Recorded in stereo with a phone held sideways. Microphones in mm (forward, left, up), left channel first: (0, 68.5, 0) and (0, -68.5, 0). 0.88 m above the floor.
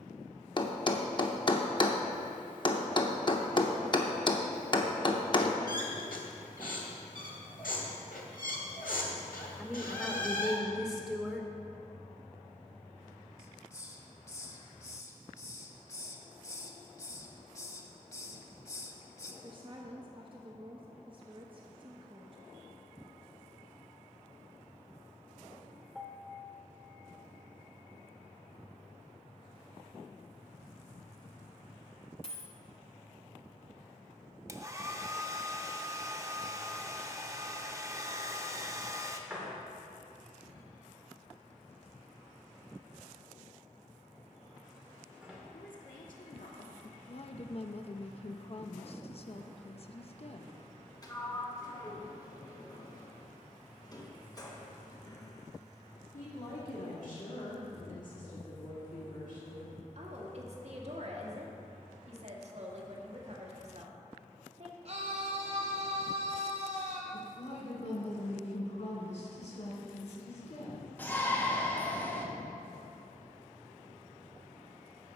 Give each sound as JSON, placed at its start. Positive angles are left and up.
{"t": 0.6, "sound": "a thud", "side_deg": 35, "distance_m": 0.7}
{"t": 5.7, "sound": "a squeak", "side_deg": 85, "distance_m": 1.4}
{"t": 9.6, "sound": "a woman speaking", "side_deg": 0, "distance_m": 0.9}
{"t": 13.4, "sound": "a hiss", "side_deg": 25, "distance_m": 0.9}
{"t": 19.4, "sound": "a woman speaking", "side_deg": -40, "distance_m": 0.8}
{"t": 25.9, "sound": "a piano", "side_deg": 0, "distance_m": 0.7}
{"t": 32.2, "sound": "a dropped coin", "side_deg": 45, "distance_m": 1.0}
{"t": 34.5, "sound": "a hair dryer", "side_deg": -20, "distance_m": 0.6}
{"t": 39.3, "sound": "a door slam", "side_deg": -10, "distance_m": 2.5}
{"t": 45.5, "sound": "a woman speaking", "side_deg": 75, "distance_m": 1.6}
{"t": 46.8, "sound": "a woman speaking", "side_deg": 45, "distance_m": 0.6}
{"t": 51.0, "sound": "a sliding door", "side_deg": 25, "distance_m": 1.1}
{"t": 56.1, "sound": "a woman speaking", "side_deg": 70, "distance_m": 2.0}
{"t": 60.0, "sound": "a woman speaking", "side_deg": -50, "distance_m": 1.6}
{"t": 64.8, "sound": "a scream", "side_deg": -50, "distance_m": 0.6}
{"t": 67.1, "sound": "a woman speaking", "side_deg": 65, "distance_m": 3.5}
{"t": 71.0, "sound": "a shout", "side_deg": 15, "distance_m": 1.4}